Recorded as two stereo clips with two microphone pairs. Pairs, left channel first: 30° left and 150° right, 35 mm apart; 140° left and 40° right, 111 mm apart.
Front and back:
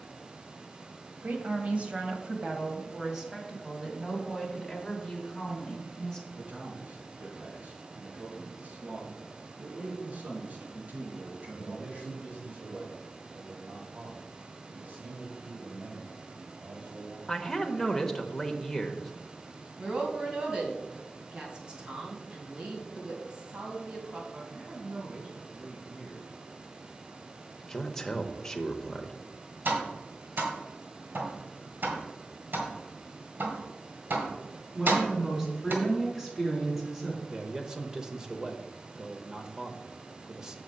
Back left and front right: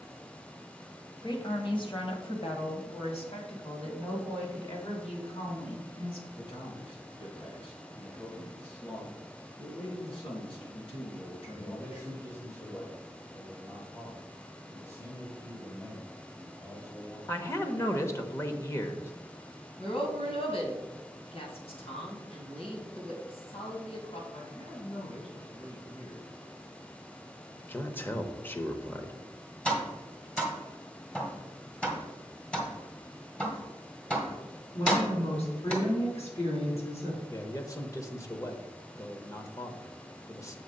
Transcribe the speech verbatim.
Great armies drawn up for battle were a spectacle that no boy could ever view calmly. The towns, at last, broken, slaughtered, the waiting sons continue to return. All their true business away, and were not hard. The single people man, I have noticed of late years. We're over and over, gasps Tom, and waved the whip solidly across our head. I have noticed of late years. Cannot tell, she replied. One of the most thrilling experiences of... They are yet some distance away, though not far, for the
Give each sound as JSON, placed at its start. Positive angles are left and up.
{"t": 1.2, "sound": "a woman speaking", "azimuth_deg": 175, "distance_m": 1.8}
{"t": 6.3, "sound": "a man speaking", "azimuth_deg": 170, "distance_m": 3.5}
{"t": 11.6, "sound": "a man speaking", "azimuth_deg": -160, "distance_m": 1.8}
{"t": 17.3, "sound": "a man speaking", "azimuth_deg": 105, "distance_m": 0.9}
{"t": 19.8, "sound": "a woman speaking", "azimuth_deg": 150, "distance_m": 2.5}
{"t": 24.3, "sound": "a man speaking", "azimuth_deg": 150, "distance_m": 3.5}
{"t": 27.6, "sound": "a man speaking", "azimuth_deg": 90, "distance_m": 0.9}
{"t": 29.6, "sound": "tapping", "azimuth_deg": -140, "distance_m": 2.0}
{"t": 34.7, "sound": "a woman speaking", "azimuth_deg": 130, "distance_m": 3.5}
{"t": 37.3, "sound": "a man speaking", "azimuth_deg": 155, "distance_m": 1.0}